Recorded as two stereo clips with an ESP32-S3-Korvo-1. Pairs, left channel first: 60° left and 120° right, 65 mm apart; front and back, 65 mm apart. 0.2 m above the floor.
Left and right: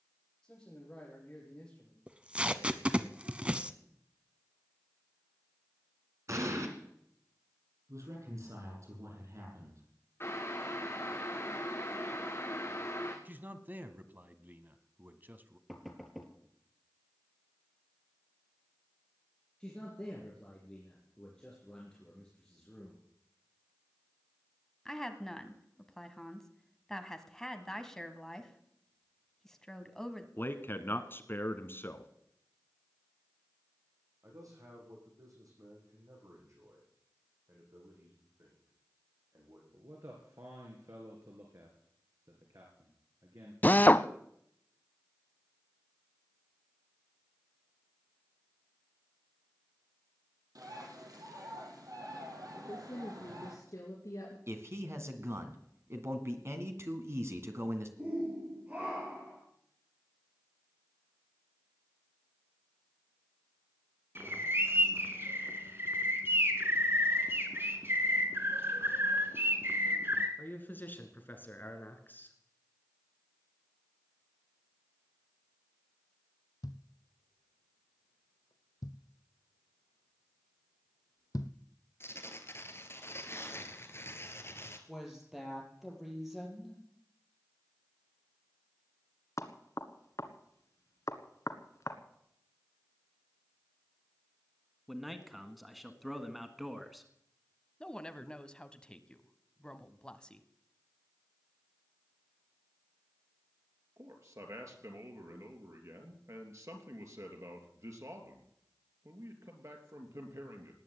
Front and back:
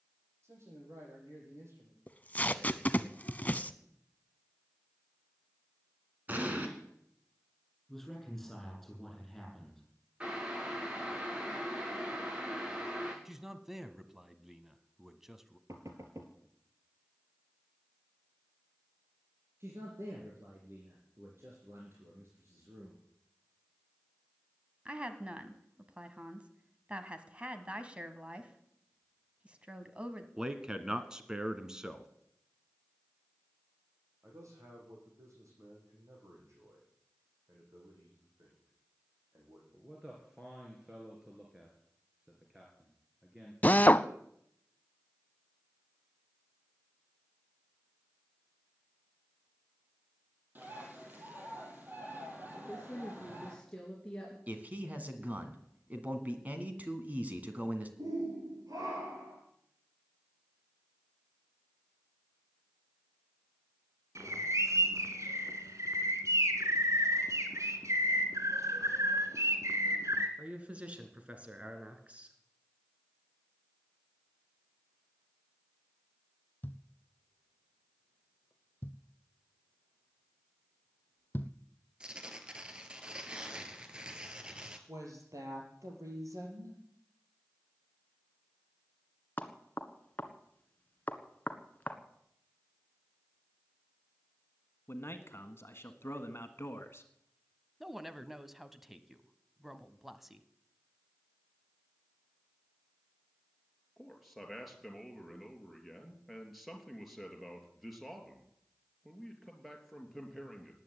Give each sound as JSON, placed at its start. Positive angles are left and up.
{"t": 0.4, "sound": "a man speaking", "azimuth_deg": 140, "distance_m": 8.0}
{"t": 2.1, "sound": "tape being pulled", "azimuth_deg": -55, "distance_m": 0.8}
{"t": 6.3, "sound": "an explosion", "azimuth_deg": -125, "distance_m": 2.5}
{"t": 7.9, "sound": "a man speaking", "azimuth_deg": -85, "distance_m": 8.5}
{"t": 10.2, "sound": "boiling", "azimuth_deg": 110, "distance_m": 3.0}
{"t": 13.2, "sound": "a man speaking", "azimuth_deg": -100, "distance_m": 1.2}
{"t": 15.7, "sound": "knocking", "azimuth_deg": 155, "distance_m": 2.5}
{"t": 19.6, "sound": "a man speaking", "azimuth_deg": 140, "distance_m": 4.0}
{"t": 24.9, "sound": "a woman speaking", "azimuth_deg": 135, "distance_m": 1.6}
{"t": 30.4, "sound": "a man speaking", "azimuth_deg": 105, "distance_m": 1.6}
{"t": 34.2, "sound": "a man speaking", "azimuth_deg": -145, "distance_m": 9.0}
{"t": 39.7, "sound": "a man speaking", "azimuth_deg": -105, "distance_m": 3.0}
{"t": 43.6, "sound": "a drill", "azimuth_deg": 35, "distance_m": 0.5}
{"t": 50.5, "sound": "a bird", "azimuth_deg": -120, "distance_m": 3.5}
{"t": 52.6, "sound": "a woman speaking", "azimuth_deg": 80, "distance_m": 3.5}
{"t": 54.5, "sound": "a man speaking", "azimuth_deg": -125, "distance_m": 2.0}
{"t": 58.0, "sound": "a shout", "azimuth_deg": 175, "distance_m": 4.0}
{"t": 64.2, "sound": "a bird", "azimuth_deg": -165, "distance_m": 2.0}
{"t": 70.4, "sound": "a man speaking", "azimuth_deg": 115, "distance_m": 2.5}
{"t": 76.6, "sound": "a thud", "azimuth_deg": 55, "distance_m": 0.9}
{"t": 82.0, "sound": "tearing paper", "azimuth_deg": 105, "distance_m": 1.8}
{"t": 84.9, "sound": "a woman speaking", "azimuth_deg": 155, "distance_m": 5.0}
{"t": 89.4, "sound": "knocking", "azimuth_deg": 60, "distance_m": 1.3}
{"t": 94.9, "sound": "a man speaking", "azimuth_deg": -30, "distance_m": 1.6}
{"t": 97.8, "sound": "a woman speaking", "azimuth_deg": 105, "distance_m": 1.0}
{"t": 104.0, "sound": "a man speaking", "azimuth_deg": -90, "distance_m": 3.0}